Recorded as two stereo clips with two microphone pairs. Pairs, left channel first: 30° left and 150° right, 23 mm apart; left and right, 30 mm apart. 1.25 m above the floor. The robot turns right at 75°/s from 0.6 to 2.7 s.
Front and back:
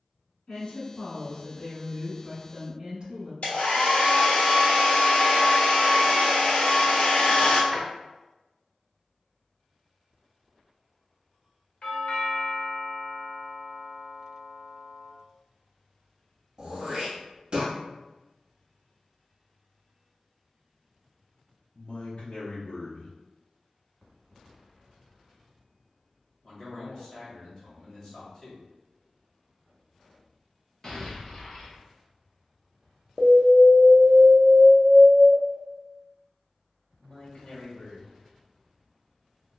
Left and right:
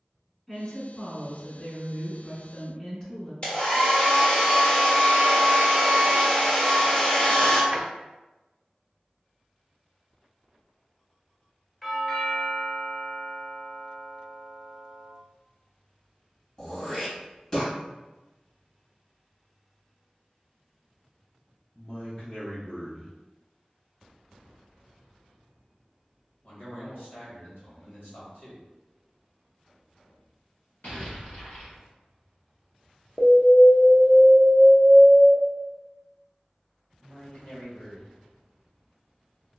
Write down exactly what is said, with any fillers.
Hence it follows that they are moved by some intellectual My canary bird. Montgomery almost staggered in tone and then stopped too. My canary bird.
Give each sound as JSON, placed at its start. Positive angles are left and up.
{"t": 0.5, "sound": "a woman speaking", "azimuth_deg": -5, "distance_m": 2.0}
{"t": 3.4, "sound": "a hair dryer", "azimuth_deg": 45, "distance_m": 1.3}
{"t": 7.7, "sound": "a drawer", "azimuth_deg": -65, "distance_m": 0.9}
{"t": 11.8, "sound": "a doorbell", "azimuth_deg": 0, "distance_m": 0.7}
{"t": 16.6, "sound": "throat clearing", "azimuth_deg": 155, "distance_m": 1.5}
{"t": 21.8, "sound": "a man speaking", "azimuth_deg": 50, "distance_m": 0.8}
{"t": 26.4, "sound": "a man speaking", "azimuth_deg": 85, "distance_m": 2.0}
{"t": 30.8, "sound": "an explosion", "azimuth_deg": 95, "distance_m": 1.2}
{"t": 33.2, "sound": "an alarm", "azimuth_deg": 145, "distance_m": 0.8}
{"t": 37.0, "sound": "a man speaking", "azimuth_deg": 70, "distance_m": 1.4}